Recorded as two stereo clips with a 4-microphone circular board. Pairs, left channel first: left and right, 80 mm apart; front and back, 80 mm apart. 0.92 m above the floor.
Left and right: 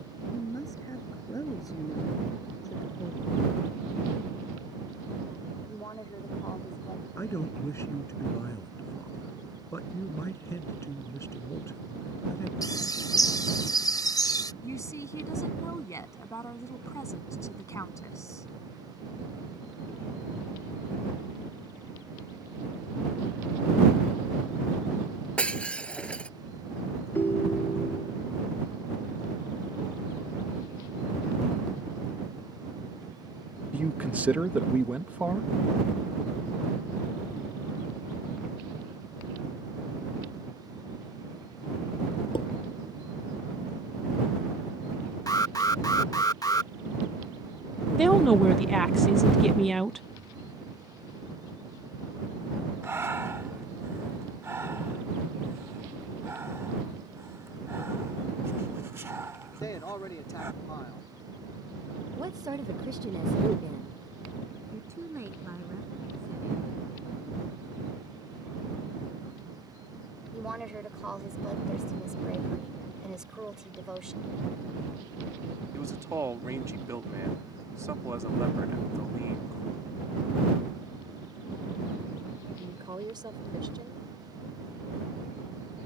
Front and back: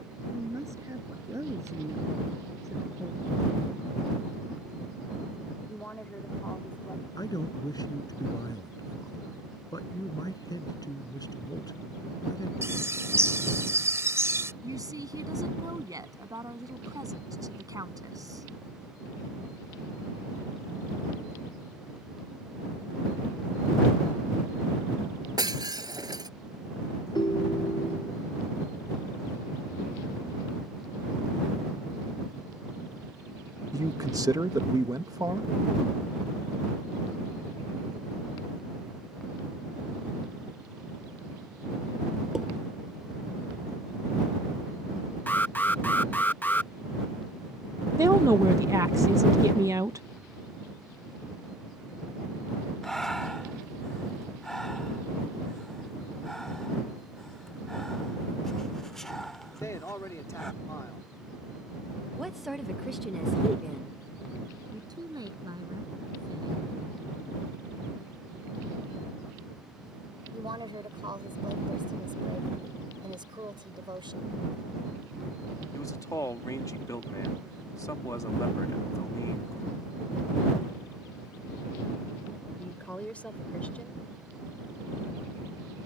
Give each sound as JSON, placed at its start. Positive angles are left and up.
{"t": 0.3, "sound": "a woman speaking", "azimuth_deg": 130}
{"t": 5.7, "sound": "a woman speaking", "azimuth_deg": 65}
{"t": 7.2, "sound": "a man speaking", "azimuth_deg": 35}
{"t": 12.6, "sound": "a bird", "azimuth_deg": 125}
{"t": 14.6, "sound": "a woman speaking", "azimuth_deg": 140}
{"t": 25.4, "sound": "breaking glass", "azimuth_deg": 165}
{"t": 27.1, "sound": "a ringtone", "azimuth_deg": 30}
{"t": 33.7, "sound": "a man speaking", "azimuth_deg": -155}
{"t": 42.4, "sound": "dishes clattering", "azimuth_deg": 100}
{"t": 45.3, "sound": "an alarm", "azimuth_deg": 65}
{"t": 48.0, "sound": "a woman speaking", "azimuth_deg": 175}
{"t": 52.8, "sound": "breathing", "azimuth_deg": -80}
{"t": 59.5, "sound": "a man speaking", "azimuth_deg": 50}
{"t": 62.2, "sound": "a woman speaking", "azimuth_deg": -90}
{"t": 64.7, "sound": "a woman speaking", "azimuth_deg": -145}
{"t": 70.3, "sound": "a woman speaking", "azimuth_deg": -170}
{"t": 75.7, "sound": "a man speaking", "azimuth_deg": -40}
{"t": 82.6, "sound": "a woman speaking", "azimuth_deg": -70}